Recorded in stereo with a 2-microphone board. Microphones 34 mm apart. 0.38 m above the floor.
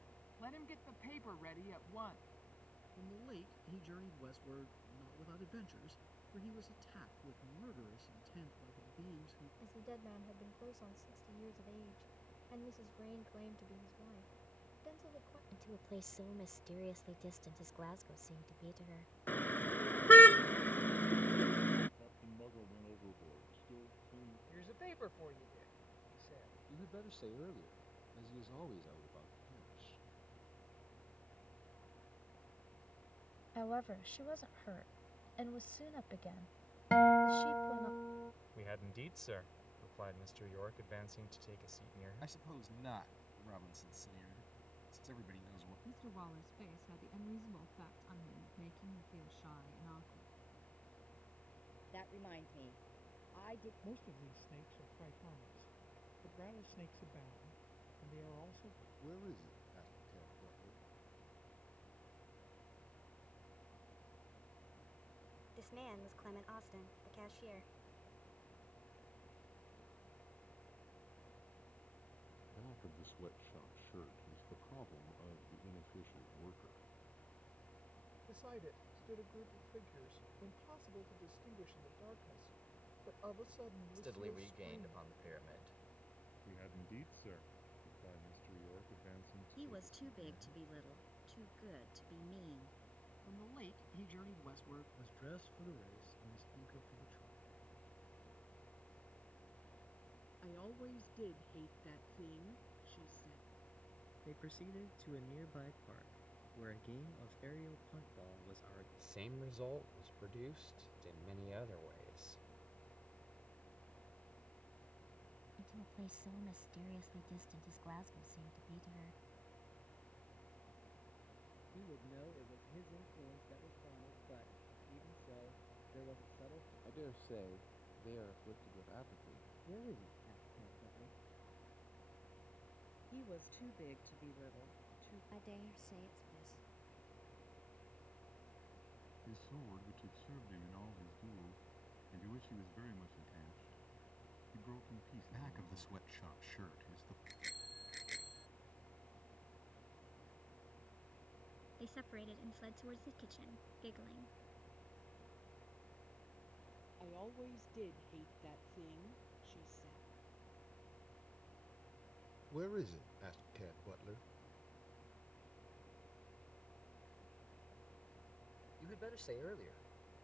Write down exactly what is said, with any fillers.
Let him get the paper ready at once. From the lake, he journeyed westward, not without adventures, for he was attacked with murderous intent by the thieves who... As the dead man had been close on sixty years of age, and Missus Vrain claimed to be his wife, Denzil had quite... into a place so mysteriously distant as Glasgow seemed to be to her. Captain Muggle went overboard, still clinging... Here's a paper for you, Dick, he said. You had better say earlier, as he is always out about cash. However, she wasn't hurt, and was soon up again. The sheep went up... We had indeed, sir, replied Mister York, advancing to take a seat near her. I suppose not, Robinson sneered, since everybody knows what... Mister Waller's face had the unreasonable effect on him of making him feel shy and awkward. That reminds me, I did... Most of these snakes are quite harmless, but rattlesnakes abound, and they are also... Where is it? Asked Ted bluntly. This man was Clement Austin, the cashier. Back of the sweatshop shirt is the problem of the inefficient worker. Beside it stood a group of figures, impossible to distinguish in the darkness, but of a sudden... Steadily regained upon the pyramid. We had indeed, sir, replied Mister York, advancing to... He was too big to be little, too good to be mean. From the lake, he journeyed westward, was dressed for the race, and was eager for the trial. I always did hate that thing, she said. They proceeded to a nearby park, where a game of aerial punt ball was argued. The same result was produced in many other ways. Into a place so mysteriously distant as Glasgow seemed to be to her. He would know it was his influence that was wanted, but, even so, there was a subtle... I dare say they are afflicted with apathy. Where is he? Asked Ted bluntly. He was too big to be little, too... I dare say it's this. His sword, which had served him in all his duels, and to which he was very much attached, he broke in pieces. Back of the sweatshop shirt is the... They separated and fled towards the kitchen, giggling. I always did hate that thing, she said. Where is it? Asked Ted Butler. You had better say earlier,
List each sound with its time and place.
0.4 s a woman speaking: 70° left (ahead or behind)
3.0 s a man speaking: 5° right (ahead or behind)
9.6 s a woman speaking: centre (ahead or behind)
15.5 s a woman speaking: 10° left (ahead or behind)
19.3 s a car horn: 70° left (ahead or behind)
22.0 s a man speaking: 55° left (ahead or behind)
24.5 s a woman speaking: 50° left (ahead or behind)
26.7 s a man speaking: 20° left (ahead or behind)
33.5 s a woman speaking: 50° left (ahead or behind)
36.9 s a guitar: 40° left (ahead or behind)
38.5 s a man speaking: 10° left (ahead or behind)
42.2 s a man speaking: 5° right (ahead or behind)
45.9 s a woman speaking: centre (ahead or behind)
51.9 s a woman speaking: 60° left (ahead or behind)
53.8 s a man speaking: 50° left (ahead or behind)
59.0 s a man speaking: 25° left (ahead or behind)
65.6 s a woman speaking: 10° right (ahead or behind)
72.5 s a man speaking: 85° left
78.3 s a woman speaking: 45° right (ahead or behind)
84.0 s a man speaking: 35° right (ahead or behind)
86.5 s a man speaking: 65° left (ahead or behind)
89.6 s a woman speaking: 10° right (ahead or behind)
93.3 s a man speaking: 45° left (ahead or behind)
94.9 s a man speaking: 40° left (ahead or behind)
100.4 s a woman speaking: 45° left (ahead or behind)
104.2 s a man speaking: 40° left (ahead or behind)
109.0 s a man speaking: 25° right (ahead or behind)
115.6 s a woman speaking: 35° right (ahead or behind)
121.7 s a man speaking: 70° left (ahead or behind)
126.8 s a man speaking: 55° left (ahead or behind)
129.7 s a man speaking: 55° left (ahead or behind)
133.1 s a woman speaking: 70° left (ahead or behind)
135.3 s a woman speaking: 20° left (ahead or behind)
139.3 s a man speaking: 40° left (ahead or behind)
145.3 s a man speaking: 20° left (ahead or behind)
147.3 s a bicycle bell: centre (ahead or behind)
151.8 s a woman speaking: 10° right (ahead or behind)
157.0 s a woman speaking: 15° left (ahead or behind)
162.5 s a man speaking: 20° right (ahead or behind)
168.8 s a man speaking: 30° left (ahead or behind)